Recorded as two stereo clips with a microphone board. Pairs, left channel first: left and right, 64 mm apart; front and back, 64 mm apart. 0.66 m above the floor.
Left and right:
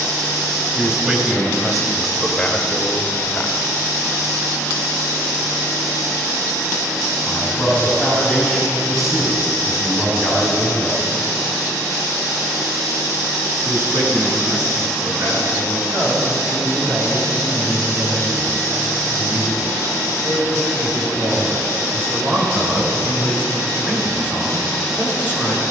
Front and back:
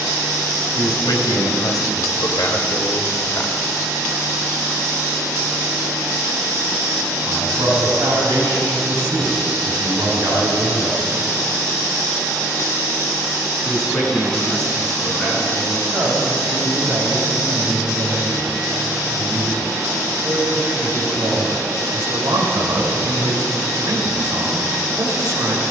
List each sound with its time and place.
0.8 s a man speaking: 15° right, 3 m; by 3.5 s 40° left, 1.7 m
7.3 s a man speaking: 175° right, 5.5 m
13.7 s a man speaking: 85° right, 6 m
15.9 s a man speaking: 140° right, 4.5 m
21.9 s a man speaking: 150° right, 3.5 m